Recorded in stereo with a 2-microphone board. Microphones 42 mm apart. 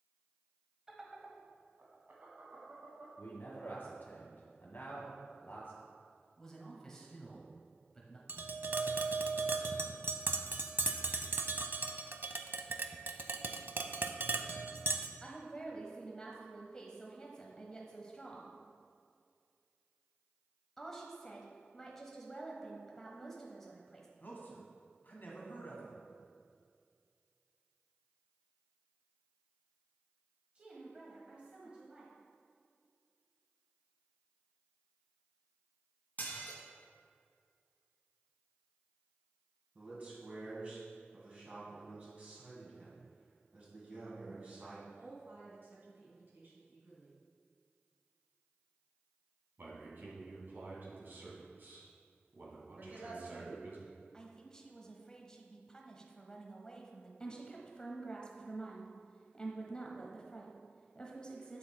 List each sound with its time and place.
0.9 s laughter: 15° right (ahead or behind), 1.0 m; by 3.1 s 55° right (ahead or behind), 2 m
3.2 s a man speaking: 45° left (ahead or behind), 1.3 m
6.4 s a man speaking: 10° left (ahead or behind), 1.6 m
8.3 s tapping: 55° right (ahead or behind), 0.5 m
15.2 s a woman speaking: 15° left (ahead or behind), 1.0 m
20.8 s a woman speaking: 10° left (ahead or behind), 1.0 m
24.2 s a man speaking: 50° left (ahead or behind), 2 m
30.6 s a woman speaking: 25° right (ahead or behind), 1.5 m
36.2 s dishes clattering: 45° left (ahead or behind), 1.6 m
39.8 s a man speaking: 35° right (ahead or behind), 2 m
44.9 s a woman speaking: 55° right (ahead or behind), 2.5 m
49.6 s a man speaking: 55° right (ahead or behind), 2 m
52.8 s a man speaking: 40° right (ahead or behind), 1.7 m
54.1 s a man speaking: 15° left (ahead or behind), 1.0 m
57.2 s a woman speaking: 20° left (ahead or behind), 1.2 m